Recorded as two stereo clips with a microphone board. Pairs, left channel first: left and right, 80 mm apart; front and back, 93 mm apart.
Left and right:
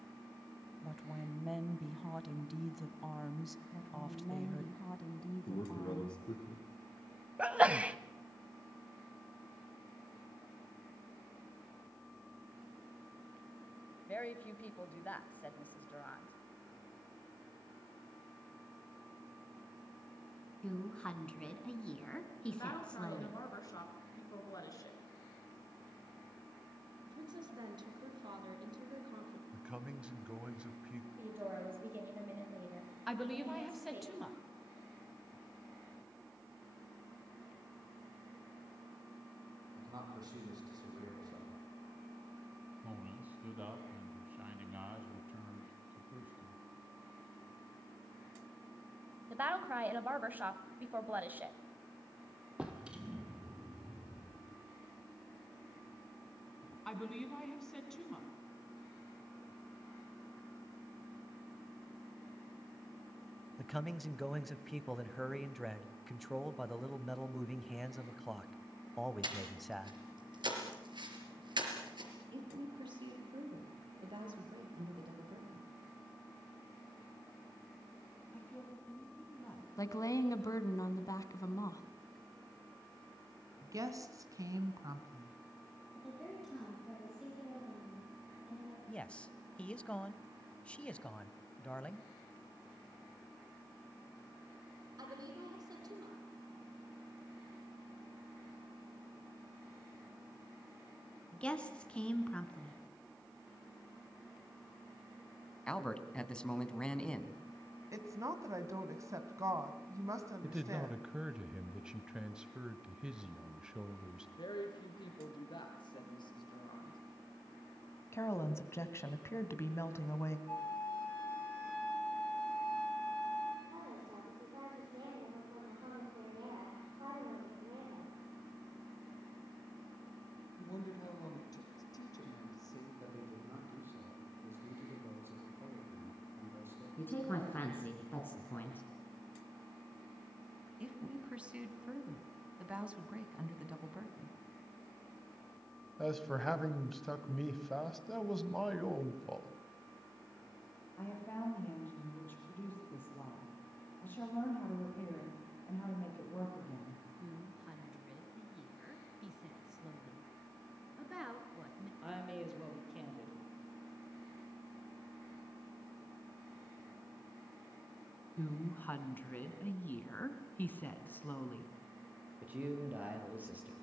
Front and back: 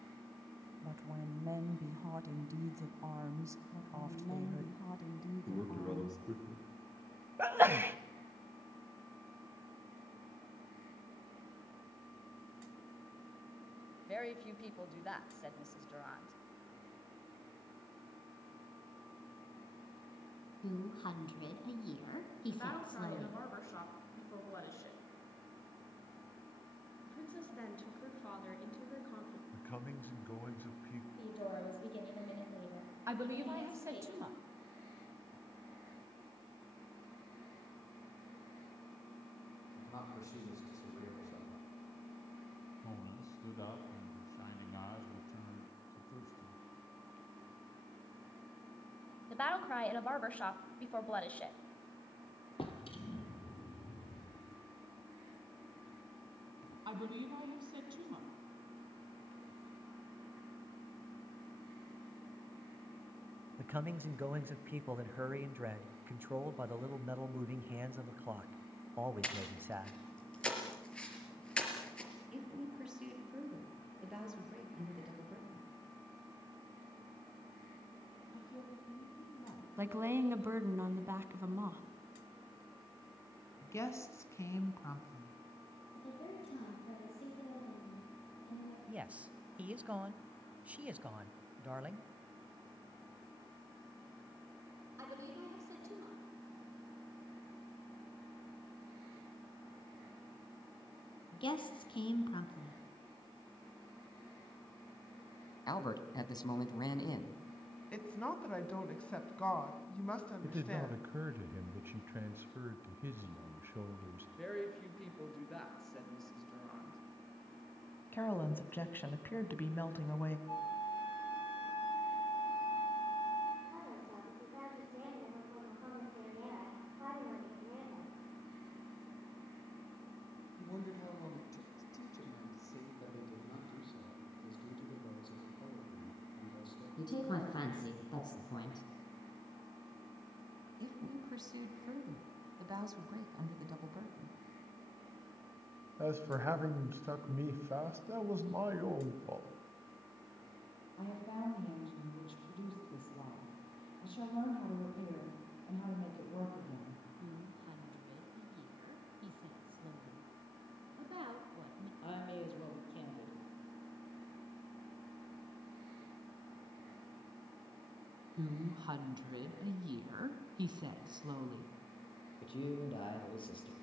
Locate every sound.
0.8 s a woman speaking: straight behind, 1.2 m
3.7 s a woman speaking: 20° left, 1.3 m
5.5 s a man speaking: 80° left, 4.5 m
7.4 s a sneeze: 145° right, 1.0 m
14.1 s a woman speaking: 70° left, 1.3 m
20.6 s a woman speaking: 15° left, 2.5 m
22.5 s a woman speaking: 55° left, 3.5 m
27.1 s a woman speaking: 75° right, 3.5 m
29.5 s a man speaking: 35° right, 1.4 m
31.2 s a woman speaking: 25° right, 6 m
33.1 s a woman speaking: 175° right, 1.5 m
39.8 s a man speaking: 55° right, 9.5 m
42.8 s a man speaking: 30° right, 1.8 m
49.3 s a woman speaking: 55° right, 1.4 m
52.6 s a drawer: 10° right, 3 m
56.9 s a woman speaking: 175° left, 2.5 m
63.6 s a man speaking: straight behind, 1.0 m
69.2 s breathing: 80° right, 4.5 m
72.3 s a woman speaking: 100° right, 6.5 m
78.3 s a woman speaking: 30° left, 3 m
79.8 s a woman speaking: 120° left, 1.7 m
83.6 s a woman speaking: 55° right, 2.5 m
86.0 s a woman speaking: 5° right, 7.5 m
88.9 s a man speaking: 135° left, 1.0 m
95.0 s a woman speaking: 120° right, 8.5 m
101.3 s a woman speaking: 15° left, 2.5 m
105.7 s a man speaking: 15° left, 1.7 m
107.9 s a woman speaking: 70° right, 2.0 m
110.4 s a man speaking: 155° right, 1.0 m
114.4 s a woman speaking: 85° left, 4.5 m
118.1 s a woman speaking: 55° left, 2 m
120.5 s a flute: 25° left, 7 m
123.7 s a woman speaking: 115° right, 10 m
130.6 s a woman speaking: 55° left, 4.5 m
133.0 s a man speaking: 30° right, 7 m
137.0 s a woman speaking: 30° left, 3 m
140.8 s a woman speaking: 160° right, 2 m
146.0 s a man speaking: 175° left, 1.7 m
151.0 s a woman speaking: 25° left, 7.5 m
157.2 s a woman speaking: 170° right, 3 m
162.0 s a woman speaking: 5° right, 4.5 m
168.4 s a woman speaking: 155° left, 2 m
172.4 s a man speaking: 20° right, 5 m